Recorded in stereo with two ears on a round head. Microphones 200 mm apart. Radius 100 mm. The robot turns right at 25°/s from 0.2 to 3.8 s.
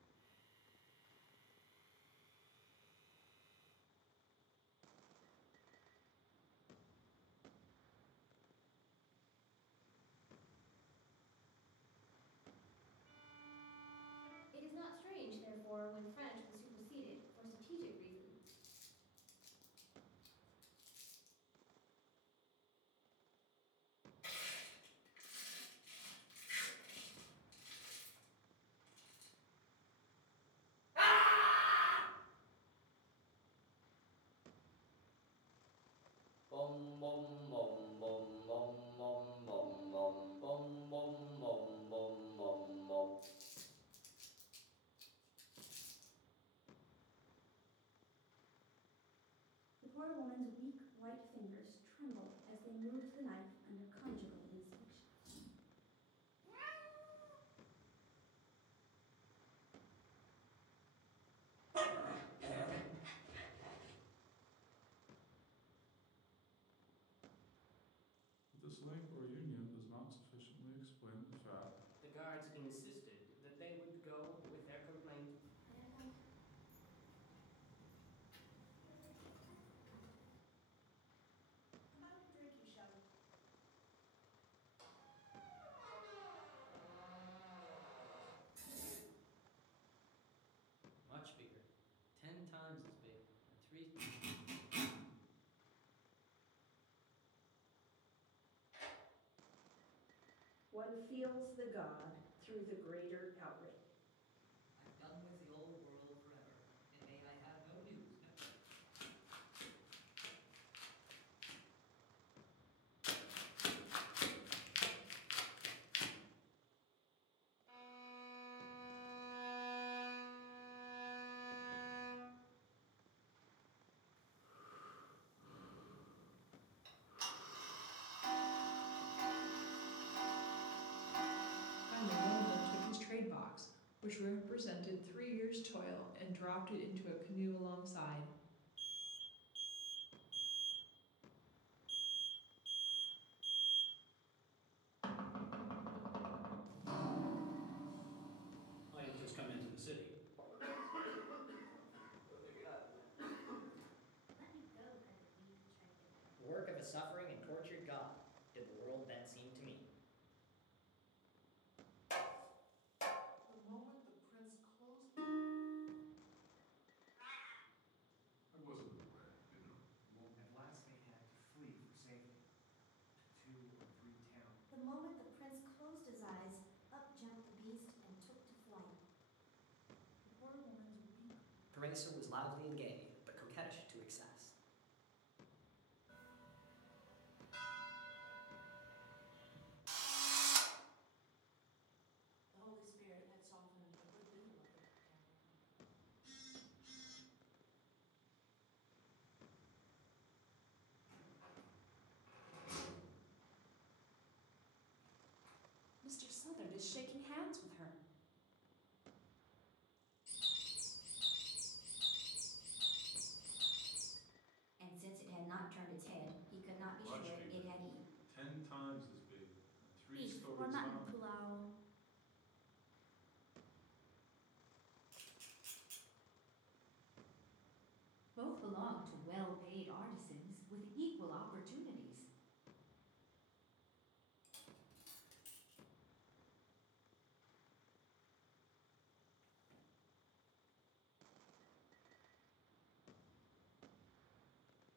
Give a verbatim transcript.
It is not strange, therefore, when French was superseded for strategic reasons. Bom bom bom bom bom bom bom bom bom bom bom bom bom bom. The poor woman's weak white fingers trembled as they moved the knife under conjugal inspection. This link or union does not sufficiently explain the fact. The guards insisted that they would go with their complaint. Come on and drink, you shall. Much bigger. Ten times as big. Three. One feels the God through the greater outrage. I'm done with the old world forever, and may I have no news never. Trade box, which represented three years' toil, and dropped it into a canoe alongside. I have just come into the city. The work of a suffering and tortured God did the world then seem to me. Closed his eyes, up jumped the beast and took to flight. The poor woman's weak. Teresa was lively and gay, but coquettish to excess. The Holy Spirit had softened the good little of it. Mister Southard is shaking hands with her. And since it had not turned its head, he could not be Much sure bigger. It had eaten. Ten times as big. Three Beef stories or mutton pulao. Both belong to well-paid artisans with equal opportunities.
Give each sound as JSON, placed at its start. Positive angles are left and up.
{"t": 13.1, "sound": "a violin", "side_deg": -50, "distance_m": 1.3}
{"t": 14.5, "sound": "a woman speaking", "side_deg": 30, "distance_m": 1.3}
{"t": 18.4, "sound": "crumpling", "side_deg": 50, "distance_m": 0.7}
{"t": 24.2, "sound": "crushing", "side_deg": 50, "distance_m": 1.9}
{"t": 30.9, "sound": "a scream", "side_deg": -45, "distance_m": 1.8}
{"t": 36.5, "sound": "singing", "side_deg": 20, "distance_m": 0.7}
{"t": 43.2, "sound": "crumpling", "side_deg": 70, "distance_m": 0.9}
{"t": 49.8, "sound": "a woman speaking", "side_deg": -55, "distance_m": 0.8}
{"t": 54.0, "sound": "a drawer", "side_deg": 15, "distance_m": 1.2}
{"t": 56.4, "sound": "a cat meowing", "side_deg": -20, "distance_m": 0.6}
{"t": 61.7, "sound": "a dog barking", "side_deg": -35, "distance_m": 1.1}
{"t": 68.5, "sound": "a man speaking", "side_deg": 55, "distance_m": 0.7}
{"t": 72.0, "sound": "a man speaking", "side_deg": 15, "distance_m": 0.6}
{"t": 75.4, "sound": "a child speaking", "side_deg": 45, "distance_m": 1.9}
{"t": 81.9, "sound": "a woman speaking", "side_deg": 35, "distance_m": 1.6}
{"t": 84.8, "sound": "a squeak", "side_deg": -5, "distance_m": 1.4}
{"t": 88.5, "sound": "a zipper", "side_deg": -15, "distance_m": 1.1}
{"t": 91.0, "sound": "a man speaking", "side_deg": -30, "distance_m": 0.7}
{"t": 94.0, "sound": "a zipper", "side_deg": -35, "distance_m": 0.9}
{"t": 98.7, "sound": "tearing paper", "side_deg": 35, "distance_m": 1.0}
{"t": 100.7, "sound": "a woman speaking", "side_deg": -15, "distance_m": 0.8}
{"t": 104.8, "sound": "a man speaking", "side_deg": -80, "distance_m": 1.9}
{"t": 108.4, "sound": "crumpling", "side_deg": 70, "distance_m": 0.7}
{"t": 113.0, "sound": "crumpling", "side_deg": 60, "distance_m": 0.5}
{"t": 117.7, "sound": "a violin", "side_deg": -15, "distance_m": 0.8}
{"t": 124.2, "sound": "breathing", "side_deg": 75, "distance_m": 0.6}
{"t": 126.8, "sound": "ticking", "side_deg": -40, "distance_m": 0.9}
{"t": 131.9, "sound": "a woman speaking", "side_deg": 40, "distance_m": 0.7}
{"t": 138.8, "sound": "an alarm", "side_deg": 0, "distance_m": 0.7}
{"t": 145.0, "sound": "knocking", "side_deg": 20, "distance_m": 0.6}
{"t": 146.7, "sound": "dripping", "side_deg": 20, "distance_m": 0.5}
{"t": 148.9, "sound": "a man speaking", "side_deg": 0, "distance_m": 1.6}
{"t": 150.4, "sound": "a cough", "side_deg": 20, "distance_m": 0.8}
{"t": 154.3, "sound": "a woman speaking", "side_deg": -65, "distance_m": 1.7}
{"t": 156.4, "sound": "a man speaking", "side_deg": 35, "distance_m": 0.7}
{"t": 162.1, "sound": "tapping", "side_deg": 35, "distance_m": 1.1}
{"t": 163.5, "sound": "a woman speaking", "side_deg": -25, "distance_m": 1.8}
{"t": 165.2, "sound": "a guitar", "side_deg": 35, "distance_m": 1.9}
{"t": 167.2, "sound": "a cat meowing", "side_deg": 45, "distance_m": 2.0}
{"t": 168.5, "sound": "a man speaking", "side_deg": 80, "distance_m": 2.0}
{"t": 170.4, "sound": "a man speaking", "side_deg": 70, "distance_m": 1.7}
{"t": 174.7, "sound": "a woman speaking", "side_deg": 25, "distance_m": 1.6}
{"t": 180.2, "sound": "a woman speaking", "side_deg": 55, "distance_m": 0.6}
{"t": 181.7, "sound": "a man speaking", "side_deg": -70, "distance_m": 0.8}
{"t": 186.1, "sound": "a bell", "side_deg": 15, "distance_m": 0.8}
{"t": 189.9, "sound": "a drill", "side_deg": -65, "distance_m": 0.7}
{"t": 192.5, "sound": "a woman speaking", "side_deg": -25, "distance_m": 2.0}
{"t": 196.2, "sound": "a phone buzzing", "side_deg": 5, "distance_m": 1.7}
{"t": 201.1, "sound": "a rattle", "side_deg": 40, "distance_m": 1.3}
{"t": 206.0, "sound": "a woman speaking", "side_deg": -15, "distance_m": 0.8}
{"t": 210.3, "sound": "a bird", "side_deg": 75, "distance_m": 1.8}
{"t": 214.8, "sound": "a woman speaking", "side_deg": -40, "distance_m": 1.6}
{"t": 217.0, "sound": "a man speaking", "side_deg": 15, "distance_m": 1.5}
{"t": 220.2, "sound": "a woman speaking", "side_deg": -50, "distance_m": 0.5}
{"t": 225.1, "sound": "a camera shutter", "side_deg": -40, "distance_m": 1.2}
{"t": 228.4, "sound": "a woman speaking", "side_deg": -45, "distance_m": 0.5}
{"t": 234.4, "sound": "a dropped coin", "side_deg": 35, "distance_m": 0.8}
{"t": 239.4, "sound": "a crack", "side_deg": 55, "distance_m": 2.0}